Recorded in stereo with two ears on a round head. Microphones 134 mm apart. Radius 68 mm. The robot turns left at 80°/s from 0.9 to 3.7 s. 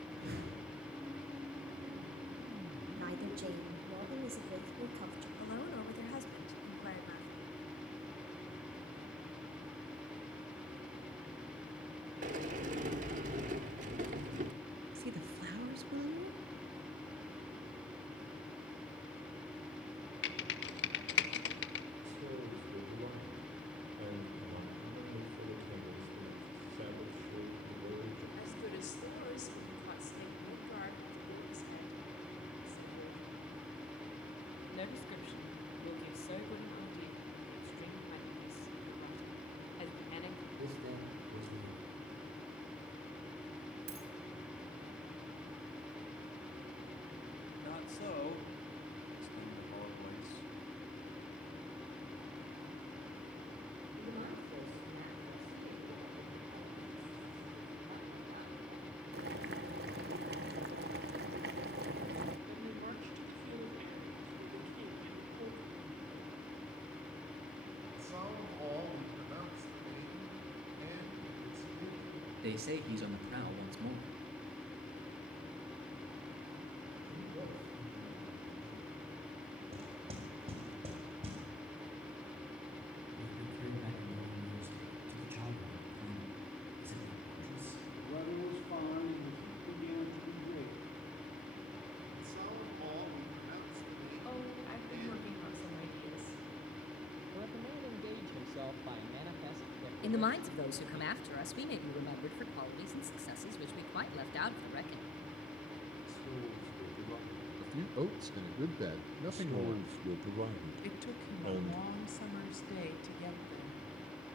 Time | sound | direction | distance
0.1 | a whoosh | 75° right (ahead or behind) | 5.5 m
2.9 | a woman speaking | 80° right | 3 m
5.4 | a woman speaking | 80° left | 2.5 m
12.2 | a sliding door | 55° right (ahead or behind) | 1.4 m
14.9 | a woman speaking | 65° right (ahead or behind) | 1.1 m
20.2 | typing on a keyboard | 80° left | 1.9 m
22.0 | a man speaking | 50° right (ahead or behind) | 5.5 m
28.4 | a woman speaking | 80° left | 4.5 m
34.7 | a woman speaking | 45° left (ahead or behind) | 2 m
40.6 | a man speaking | 65° right (ahead or behind) | 4.5 m
43.9 | a dropped coin | 75° right (ahead or behind) | 4.5 m
47.6 | a man speaking | 50° left (ahead or behind) | 2 m
54.0 | a man speaking | 45° right (ahead or behind) | 3.5 m
59.1 | boiling | 75° right (ahead or behind) | 1.3 m
62.5 | a woman speaking | 55° right (ahead or behind) | 5 m
67.9 | a man speaking | 20° right (ahead or behind) | 5.5 m
72.4 | a man speaking | 70° right (ahead or behind) | 2.5 m
77.0 | a man speaking | 20° right (ahead or behind) | 7.5 m
79.7 | knocking | 40° right (ahead or behind) | 5.5 m
83.2 | a man speaking | 15° right (ahead or behind) | 8.5 m
88.0 | a man speaking | 55° left (ahead or behind) | 2.5 m
92.1 | a man speaking | 60° right (ahead or behind) | 3.5 m
94.2 | a woman speaking | 15° left (ahead or behind) | 7 m
97.3 | a man speaking | 25° right (ahead or behind) | 0.8 m
100.0 | a man speaking | 85° left | 1.6 m
106.0 | a man speaking | 25° left (ahead or behind) | 3.5 m
107.6 | a man speaking | 25° right (ahead or behind) | 1.0 m
109.3 | a man speaking | 45° right (ahead or behind) | 1.0 m
110.8 | a woman speaking | 60° left (ahead or behind) | 2.5 m